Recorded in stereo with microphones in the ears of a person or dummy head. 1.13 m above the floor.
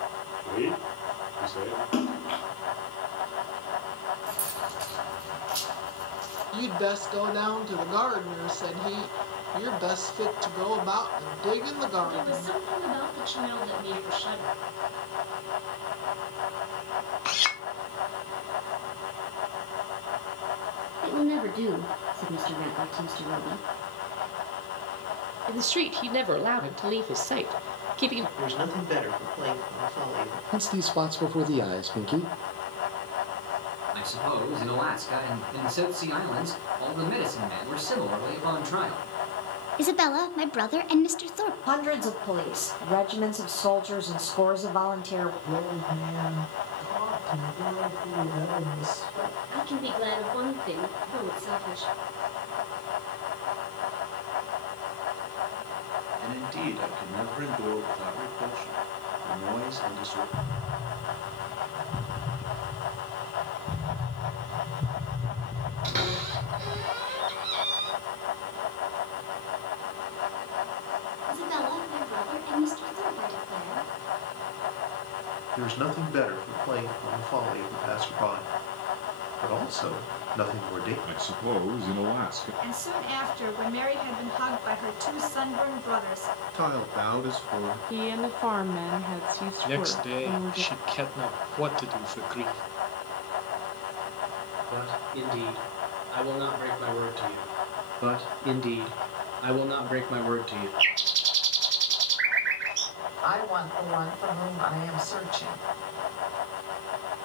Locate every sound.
0.5 s a man speaking: 65° left (ahead or behind), 2.5 m
1.9 s a splash: 30° left (ahead or behind), 1.1 m
4.3 s keys jangling: 50° right (ahead or behind), 2.5 m
6.5 s a woman speaking: 20° right (ahead or behind), 1.0 m
12.0 s a woman speaking: 65° right (ahead or behind), 3 m
17.2 s a clink: 55° left (ahead or behind), 0.8 m
21.0 s a woman speaking: 50° right (ahead or behind), 0.9 m
25.5 s a woman speaking: 35° right (ahead or behind), 0.8 m
28.4 s a man speaking: 40° right (ahead or behind), 3 m
30.5 s a man speaking: 25° right (ahead or behind), 0.8 m
33.9 s a man speaking: 75° right (ahead or behind), 2 m
39.8 s a woman speaking: 45° left (ahead or behind), 0.7 m
41.7 s a woman speaking: 25° left (ahead or behind), 1.3 m
45.4 s a woman speaking: 55° left (ahead or behind), 3 m
49.5 s a woman speaking: 45° right (ahead or behind), 2.5 m
56.2 s a man speaking: 55° right (ahead or behind), 2.0 m
60.3 s an explosion: 5° right (ahead or behind), 0.5 m
65.8 s a cupboard door: 40° right (ahead or behind), 3 m
71.3 s a woman speaking: 75° right (ahead or behind), 2.5 m
75.6 s a man speaking: 70° left (ahead or behind), 1.7 m
81.0 s a man speaking: 40° right (ahead or behind), 0.7 m
82.6 s a woman speaking: 70° right (ahead or behind), 1.4 m
86.5 s a man speaking: 60° right (ahead or behind), 1.0 m
87.9 s a woman speaking: 10° right (ahead or behind), 0.6 m
89.6 s a man speaking: 5° left (ahead or behind), 0.9 m
94.7 s a man speaking: 60° right (ahead or behind), 2.5 m
98.0 s a man speaking: 50° right (ahead or behind), 1.0 m
100.8 s a bird: 60° right (ahead or behind), 1.0 m
103.2 s a woman speaking: 55° left (ahead or behind), 3 m